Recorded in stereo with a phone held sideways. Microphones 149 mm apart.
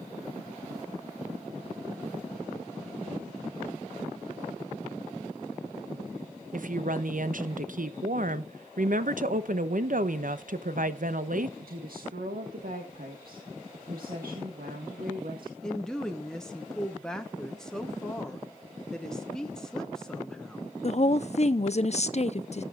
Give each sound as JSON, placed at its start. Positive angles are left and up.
{"t": 6.5, "sound": "a woman speaking", "side_deg": -65, "distance_m": 0.9}
{"t": 11.6, "sound": "a woman speaking", "side_deg": -85, "distance_m": 1.8}
{"t": 15.6, "sound": "a woman speaking", "side_deg": 5, "distance_m": 1.1}
{"t": 20.8, "sound": "a woman speaking", "side_deg": 50, "distance_m": 0.7}